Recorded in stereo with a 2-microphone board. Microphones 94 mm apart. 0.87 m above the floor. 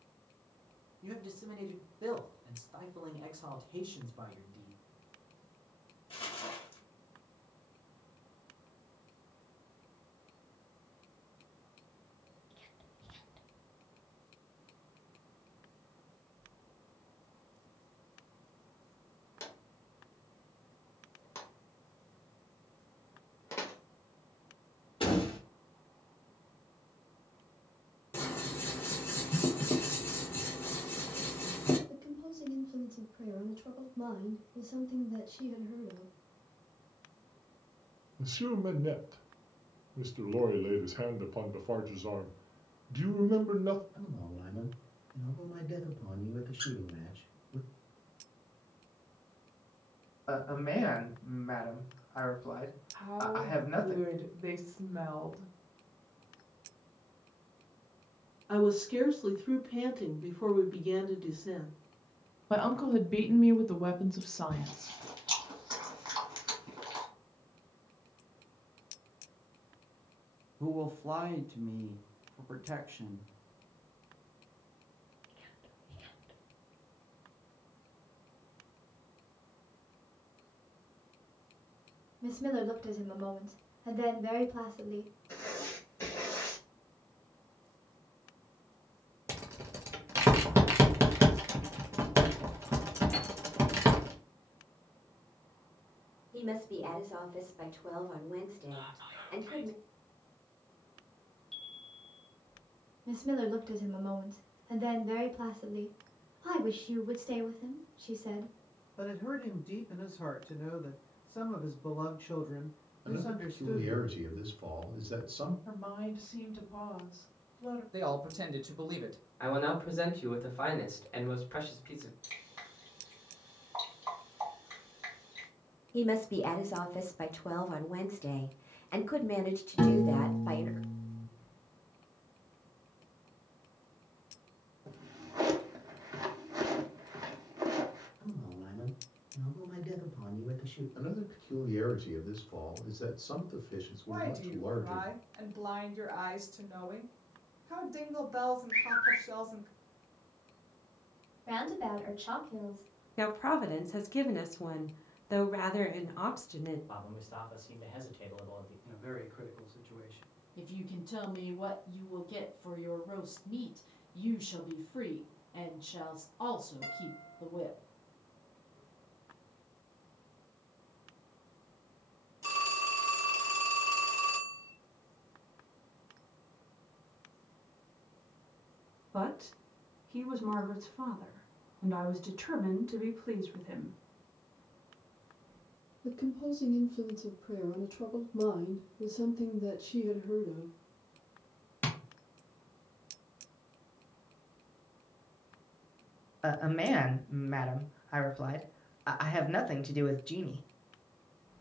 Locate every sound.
1.0 s a man speaking: 50° right (ahead or behind), 1.0 m
6.1 s crumpling: 70° left (ahead or behind), 0.7 m
12.5 s whispering: 5° left (ahead or behind), 0.8 m
19.4 s a drawer: 30° left (ahead or behind), 0.7 m
25.0 s a door slam: 65° left (ahead or behind), 1.0 m
28.1 s scissors: 25° left (ahead or behind), 0.5 m
31.9 s a woman speaking: 50° right (ahead or behind), 1.2 m
38.2 s a man speaking: 40° right (ahead or behind), 0.5 m
43.9 s a man speaking: centre (ahead or behind), 1.9 m
46.6 s a squeak: 75° right (ahead or behind), 0.9 m
50.3 s a man speaking: 40° left (ahead or behind), 1.4 m
52.9 s a woman speaking: 30° right (ahead or behind), 0.7 m
58.5 s a woman speaking: 10° right (ahead or behind), 1.3 m
62.5 s a woman speaking: 5° left (ahead or behind), 0.6 m
64.5 s chewing: 55° right (ahead or behind), 1.2 m
70.6 s a man speaking: 25° right (ahead or behind), 0.5 m
75.3 s whispering: 10° right (ahead or behind), 0.8 m
82.2 s a woman speaking: 35° right (ahead or behind), 2.0 m
85.3 s writing: 25° left (ahead or behind), 1.4 m
89.3 s a rattle: 30° right (ahead or behind), 0.6 m
93.1 s a piano: 15° left (ahead or behind), 1.4 m
96.3 s a woman speaking: 25° right (ahead or behind), 1.7 m
98.7 s whispering: 45° right (ahead or behind), 0.6 m
101.5 s a chime: 5° left (ahead or behind), 0.6 m
103.0 s a woman speaking: 50° right (ahead or behind), 1.2 m
109.0 s a man speaking: 25° left (ahead or behind), 0.8 m
113.0 s a man speaking: 70° right (ahead or behind), 0.9 m
115.7 s a woman speaking: 20° left (ahead or behind), 1.6 m
117.9 s a man speaking: 45° right (ahead or behind), 0.5 m
119.4 s a man speaking: 25° left (ahead or behind), 1.4 m
122.2 s dripping: 25° right (ahead or behind), 1.9 m
125.9 s a woman speaking: 25° left (ahead or behind), 0.6 m
129.8 s a piano: 15° left (ahead or behind), 0.8 m
134.9 s a drawer: 40° right (ahead or behind), 0.5 m
138.2 s a man speaking: 10° left (ahead or behind), 1.8 m
140.9 s a man speaking: 45° left (ahead or behind), 1.0 m
144.1 s a woman speaking: 35° right (ahead or behind), 1.0 m
148.7 s a bird: 45° left (ahead or behind), 1.3 m
151.5 s a woman speaking: 20° right (ahead or behind), 1.9 m
153.2 s a woman speaking: 30° left (ahead or behind), 0.5 m
156.9 s a man speaking: 55° left (ahead or behind), 1.0 m
158.8 s a man speaking: 10° left (ahead or behind), 1.9 m
160.6 s a woman speaking: 50° left (ahead or behind), 0.7 m
166.8 s a guitar: 25° right (ahead or behind), 1.0 m
172.4 s a phone ringing: 35° right (ahead or behind), 2 m
179.1 s a woman speaking: 30° right (ahead or behind), 0.9 m
186.0 s a woman speaking: 40° left (ahead or behind), 1.4 m
191.8 s tapping: 20° left (ahead or behind), 0.6 m
196.4 s a man speaking: 10° left (ahead or behind), 0.5 m